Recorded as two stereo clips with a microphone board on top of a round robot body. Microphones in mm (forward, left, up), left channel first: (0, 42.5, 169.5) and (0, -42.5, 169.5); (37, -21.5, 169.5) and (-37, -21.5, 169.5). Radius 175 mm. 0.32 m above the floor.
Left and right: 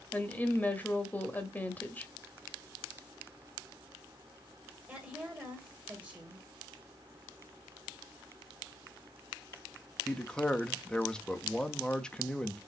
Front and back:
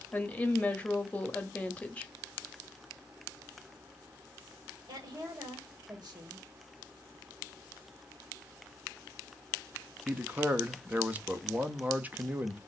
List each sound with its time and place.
0.1 s a woman speaking: 50° left, 1.3 m
4.9 s a woman speaking: 160° right, 1.8 m
10.1 s a man speaking: 155° left, 0.9 m